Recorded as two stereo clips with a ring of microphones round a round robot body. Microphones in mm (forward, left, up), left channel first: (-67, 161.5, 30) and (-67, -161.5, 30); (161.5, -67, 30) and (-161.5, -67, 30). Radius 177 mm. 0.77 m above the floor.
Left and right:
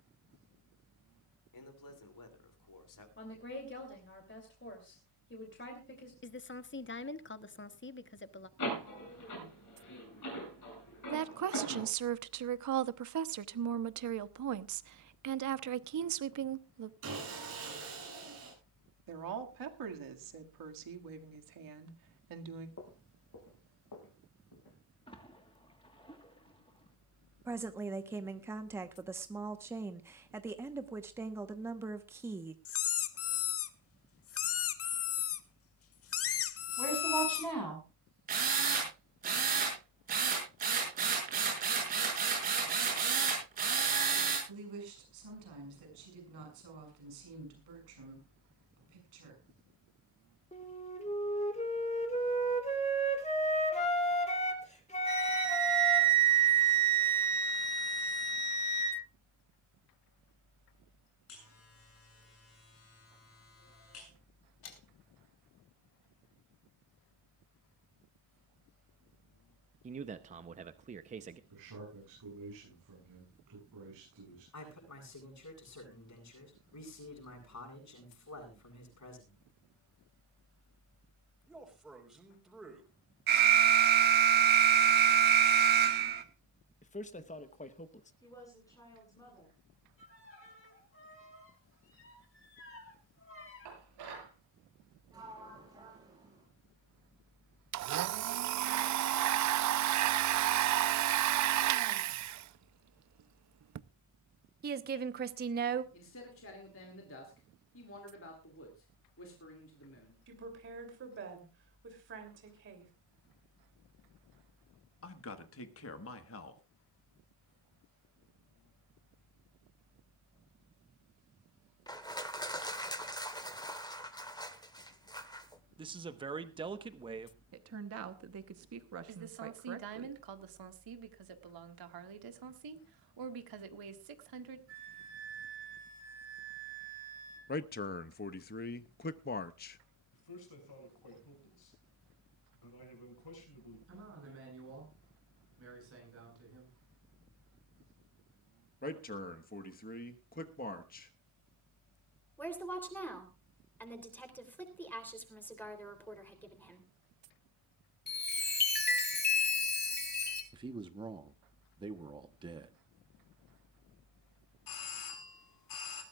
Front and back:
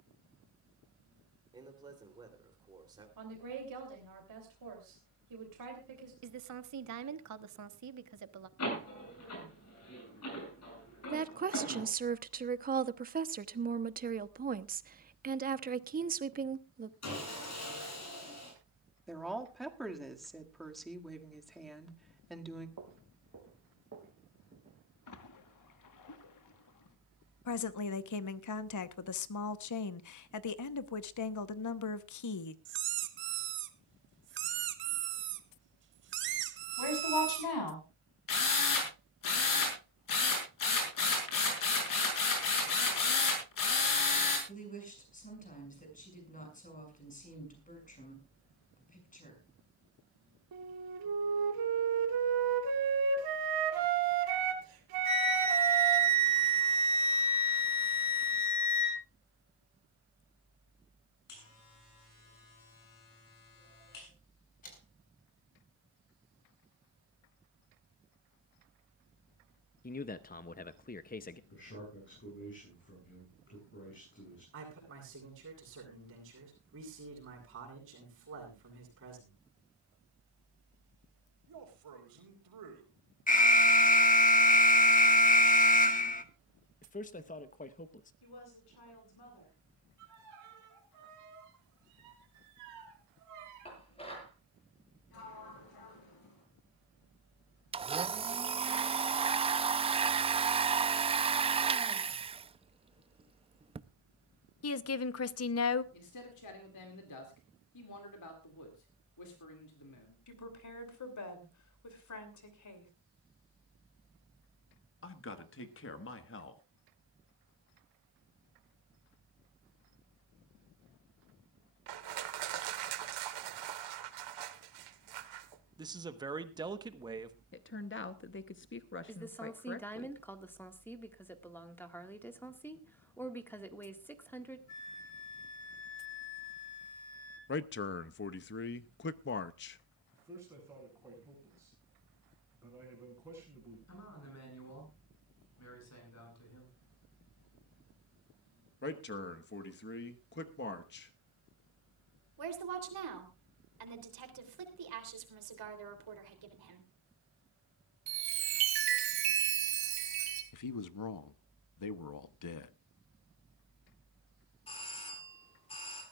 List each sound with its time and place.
1.5 s a man speaking: 100° left, 2.5 m
3.2 s a woman speaking: 145° left, 3 m
6.2 s a woman speaking: 145° left, 1.0 m
8.6 s a door slam: 50° left, 7.5 m
11.1 s a woman speaking: 120° right, 0.9 m
17.0 s sawing: 35° right, 9 m
19.1 s a woman speaking: 90° right, 1.9 m
22.8 s footsteps: 135° left, 3.5 m; by 24.8 s 105° left, 4 m
25.1 s a splash: 15° left, 1.3 m
27.4 s a woman speaking: 10° right, 0.9 m
32.6 s a squeak: 125° left, 0.8 m
36.8 s a woman speaking: 5° left, 7 m
38.3 s a drill: 20° right, 6.5 m
44.5 s a woman speaking: 65° right, 7 m
50.5 s a flute: 160° left, 3 m
55.0 s a flute: 15° right, 5.5 m
61.3 s a buzzer: 40° left, 7.5 m
64.6 s a man speaking: 70° left, 4 m
69.8 s a man speaking: 40° right, 0.6 m
71.5 s a man speaking: 55° right, 8.5 m
74.5 s a man speaking: 125° left, 8 m
81.5 s a man speaking: straight behind, 4 m
83.3 s an alarm: 50° right, 1.3 m
86.8 s a man speaking: 45° left, 0.9 m
88.2 s a woman speaking: 10° left, 10 m
90.0 s a violin: 140° left, 6 m
93.7 s dishes clattering: 70° right, 9.5 m
95.1 s a sliding door: 10° right, 4.5 m
97.7 s a blender: 110° right, 0.6 m
104.6 s a woman speaking: 35° right, 0.9 m
105.9 s a man speaking: 35° left, 2.5 m
110.3 s a woman speaking: 30° right, 3 m
115.0 s a man speaking: 50° left, 1.3 m
121.9 s crushing: 170° left, 1.4 m
125.8 s a man speaking: 130° right, 1.0 m
127.5 s a woman speaking: 50° right, 0.9 m
129.1 s a woman speaking: 85° right, 1.8 m
134.7 s a flute: 35° right, 3.5 m
137.5 s a man speaking: 40° left, 0.5 m
140.1 s a man speaking: 100° left, 6.5 m
143.9 s a man speaking: 35° right, 9.5 m
148.8 s a man speaking: 40° left, 1.1 m
152.4 s a woman speaking: 175° left, 3.5 m
158.1 s a chime: 150° left, 4 m
160.5 s a man speaking: 15° right, 0.9 m
164.7 s a doorbell: 75° left, 2.5 m